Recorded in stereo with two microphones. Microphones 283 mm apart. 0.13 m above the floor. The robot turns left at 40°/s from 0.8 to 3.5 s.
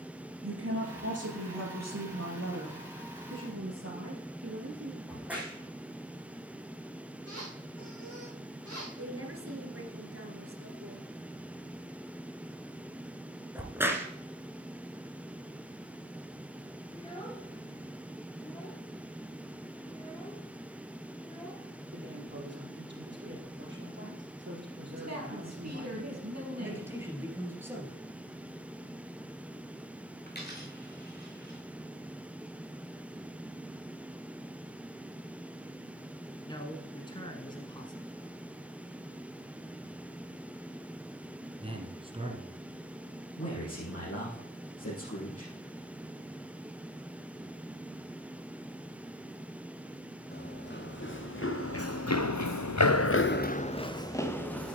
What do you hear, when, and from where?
0.4 s a woman speaking: 55° right, 3.5 m; by 2.8 s 135° right, 3.5 m
3.3 s a woman speaking: 50° right (ahead or behind), 2 m; by 5.0 s 55° right (ahead or behind), 2 m
5.1 s a crack: 5° right (ahead or behind), 4 m
7.3 s a squeak: 60° right (ahead or behind), 3 m
9.0 s a woman speaking: 50° right (ahead or behind), 2.5 m
13.6 s a crack: 10° right (ahead or behind), 1.6 m
16.9 s a child speaking: 20° left (ahead or behind), 1.8 m
21.9 s a man speaking: 40° right (ahead or behind), 4.5 m
25.0 s a woman speaking: 65° right (ahead or behind), 4 m
26.6 s a man speaking: 10° right (ahead or behind), 3 m
30.3 s a dropped coin: 35° left (ahead or behind), 2 m
36.5 s a man speaking: 15° left (ahead or behind), 1.1 m
41.6 s a man speaking: 20° right (ahead or behind), 1.7 m
43.4 s a man speaking: 50° left (ahead or behind), 4 m
50.3 s running footsteps: 35° left (ahead or behind), 2.5 m; by 54.8 s 5° left (ahead or behind), 1.8 m